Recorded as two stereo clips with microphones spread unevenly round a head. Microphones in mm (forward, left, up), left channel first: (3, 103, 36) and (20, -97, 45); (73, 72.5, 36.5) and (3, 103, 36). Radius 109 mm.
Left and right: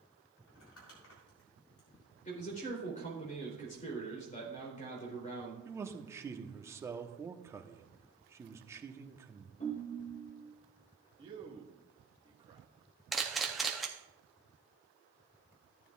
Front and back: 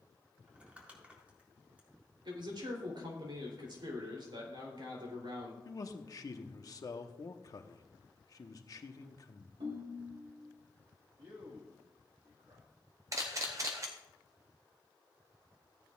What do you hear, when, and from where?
0.5 s crumpling: 85° left, 3.5 m
2.2 s a man speaking: 150° left, 3.5 m
5.7 s a man speaking: 10° right, 1.0 m
9.6 s a ringtone: 160° left, 2 m
11.2 s a man speaking: 150° right, 1.6 m
13.1 s a camera shutter: 170° right, 0.6 m